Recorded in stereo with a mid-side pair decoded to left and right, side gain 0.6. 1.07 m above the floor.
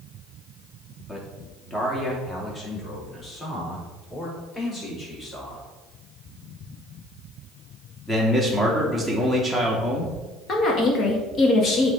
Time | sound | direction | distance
1.1 | a man speaking | 15° left | 2 m
8.1 | a man speaking | 5° left | 1.5 m
10.5 | a woman speaking | 45° left | 1.9 m